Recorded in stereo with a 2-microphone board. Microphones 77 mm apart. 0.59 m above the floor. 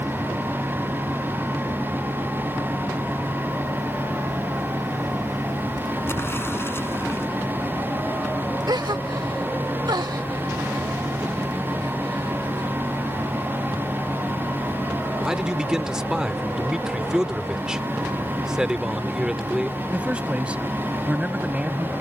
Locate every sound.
6.1 s an explosion: 30° left (ahead or behind)
8.7 s a gasp: 65° right (ahead or behind)
15.2 s a man speaking: 10° right (ahead or behind)
19.9 s a man speaking: 15° right (ahead or behind)